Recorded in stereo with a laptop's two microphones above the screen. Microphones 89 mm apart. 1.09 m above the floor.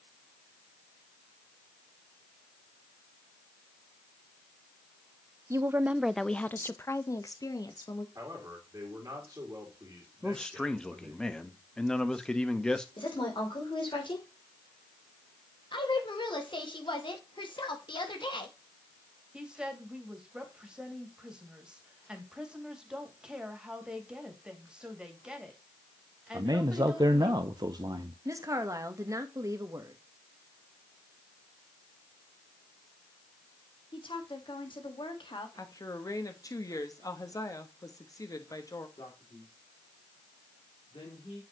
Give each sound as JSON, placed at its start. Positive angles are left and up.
{"t": 5.5, "sound": "a woman speaking", "side_deg": -40, "distance_m": 0.6}
{"t": 8.2, "sound": "a man speaking", "side_deg": -40, "distance_m": 2.5}
{"t": 10.2, "sound": "a man speaking", "side_deg": 10, "distance_m": 1.1}
{"t": 13.0, "sound": "a woman speaking", "side_deg": 85, "distance_m": 3.0}
{"t": 15.7, "sound": "a woman speaking", "side_deg": 75, "distance_m": 1.9}
{"t": 19.3, "sound": "a woman speaking", "side_deg": -10, "distance_m": 2.5}
{"t": 26.3, "sound": "a man speaking", "side_deg": -50, "distance_m": 0.5}
{"t": 28.2, "sound": "a woman speaking", "side_deg": -40, "distance_m": 1.3}
{"t": 33.9, "sound": "a woman speaking", "side_deg": 85, "distance_m": 1.7}
{"t": 35.6, "sound": "a woman speaking", "side_deg": 45, "distance_m": 1.5}
{"t": 39.0, "sound": "a man speaking", "side_deg": 80, "distance_m": 2.5}